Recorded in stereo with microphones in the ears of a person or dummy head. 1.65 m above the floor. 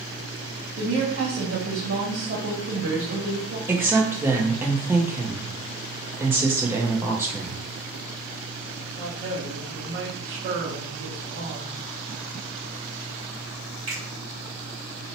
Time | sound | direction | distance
0.8 | a woman speaking | 75° right (ahead or behind) | 1.2 m
3.7 | a woman speaking | 10° right (ahead or behind) | 0.6 m
8.9 | a man speaking | 65° right (ahead or behind) | 0.8 m
13.9 | a finger snap | 35° right (ahead or behind) | 1.5 m